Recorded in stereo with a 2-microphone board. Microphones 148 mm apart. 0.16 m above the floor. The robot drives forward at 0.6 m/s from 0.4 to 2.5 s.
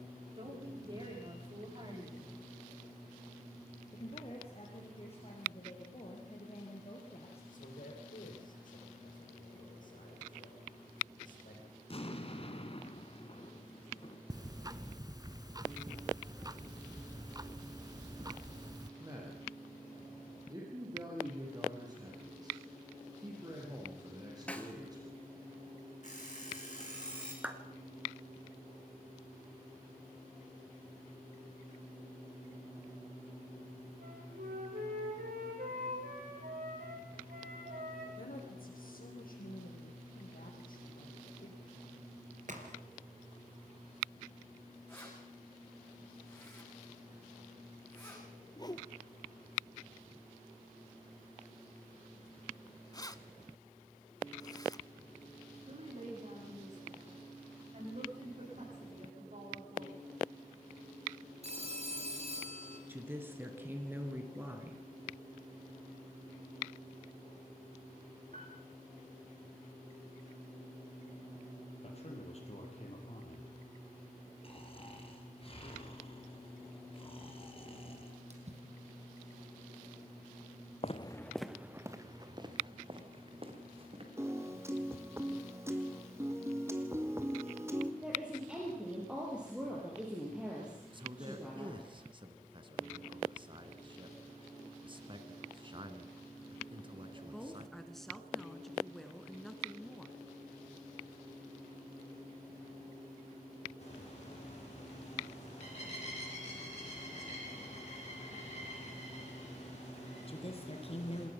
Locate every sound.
0.3 s a woman speaking: 40° right (ahead or behind), 8.5 m; by 2.2 s 35° right (ahead or behind), 9.5 m
3.9 s a woman speaking: 40° left (ahead or behind), 3.5 m
7.5 s a man speaking: 65° left (ahead or behind), 6.5 m
11.9 s an explosion: 40° left (ahead or behind), 1.3 m
14.3 s ticking: 25° right (ahead or behind), 0.7 m
19.0 s a man speaking: 25° right (ahead or behind), 5.5 m
24.5 s a snare drum: 10° left (ahead or behind), 1.8 m
26.0 s an alarm clock: 55° left (ahead or behind), 5 m
27.4 s a clap: 10° right (ahead or behind), 1.7 m
34.0 s a flute: 80° right, 5.5 m
38.2 s a woman speaking: 75° left (ahead or behind), 5 m
42.5 s a crack: 60° right (ahead or behind), 2.5 m
44.9 s keys jangling: 15° left (ahead or behind), 9 m
48.6 s a whoosh: 25° left (ahead or behind), 1.0 m
52.9 s keys jangling: 25° left (ahead or behind), 0.9 m
55.7 s a woman speaking: 50° right (ahead or behind), 10 m
61.4 s a phone ringing: 45° right (ahead or behind), 3.5 m
62.9 s a woman speaking: 15° right (ahead or behind), 3 m
68.3 s a piano: 60° right (ahead or behind), 6 m
71.8 s a man speaking: 45° left (ahead or behind), 4 m
74.4 s snoring: 40° left (ahead or behind), 3 m
78.3 s a splash: 50° right (ahead or behind), 3 m
80.8 s footsteps: 45° left (ahead or behind), 0.8 m; by 84.1 s 40° right (ahead or behind), 4 m
84.2 s a piano: 20° right (ahead or behind), 1.7 m
88.0 s a woman speaking: 5° right (ahead or behind), 5 m
90.9 s a man speaking: 35° right (ahead or behind), 1.7 m
97.2 s a woman speaking: centre (ahead or behind), 1.5 m
103.8 s a bird: 45° left (ahead or behind), 7 m
110.3 s a woman speaking: 40° left (ahead or behind), 2.5 m